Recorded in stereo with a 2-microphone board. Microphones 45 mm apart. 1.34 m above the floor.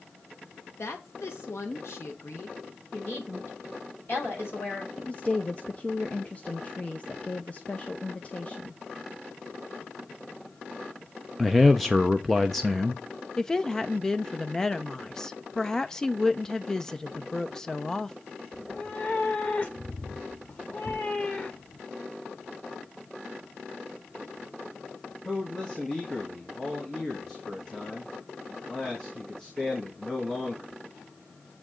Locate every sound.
0.8 s a woman speaking: 80° left, 1.2 m
2.9 s a woman speaking: 60° left (ahead or behind), 6.5 m
5.0 s a woman speaking: 30° left (ahead or behind), 0.7 m
11.4 s a man speaking: 5° left (ahead or behind), 0.5 m
13.4 s a woman speaking: 10° left (ahead or behind), 0.6 m
18.5 s a cat meowing: 40° left (ahead or behind), 1.3 m
25.2 s a man speaking: 20° left (ahead or behind), 2.0 m